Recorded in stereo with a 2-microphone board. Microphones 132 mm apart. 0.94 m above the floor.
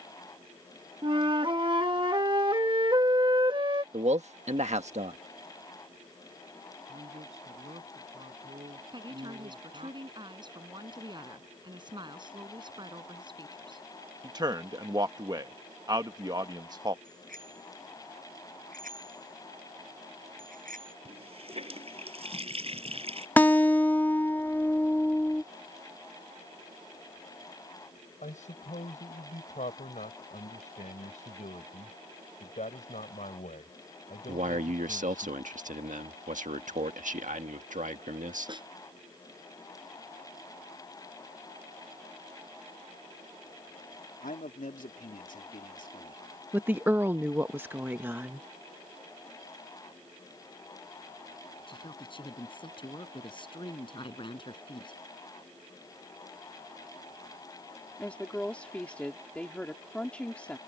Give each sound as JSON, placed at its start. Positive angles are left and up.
{"t": 1.0, "sound": "a flute", "side_deg": -35}
{"t": 3.9, "sound": "a man speaking", "side_deg": -55}
{"t": 6.9, "sound": "a man speaking", "side_deg": -50}
{"t": 8.9, "sound": "a woman speaking", "side_deg": -35}
{"t": 14.2, "sound": "a man speaking", "side_deg": -30}
{"t": 17.1, "sound": "a bicycle bell", "side_deg": -90}
{"t": 21.1, "sound": "a running tap", "side_deg": -45}
{"t": 23.4, "sound": "a guitar", "side_deg": 15}
{"t": 28.2, "sound": "a man speaking", "side_deg": 65}
{"t": 34.3, "sound": "a man speaking", "side_deg": -65}
{"t": 38.5, "sound": "a snare drum", "side_deg": -35}
{"t": 44.2, "sound": "a man speaking", "side_deg": 75}
{"t": 46.5, "sound": "a woman speaking", "side_deg": -15}
{"t": 51.7, "sound": "a woman speaking", "side_deg": 35}
{"t": 58.0, "sound": "a woman speaking", "side_deg": 10}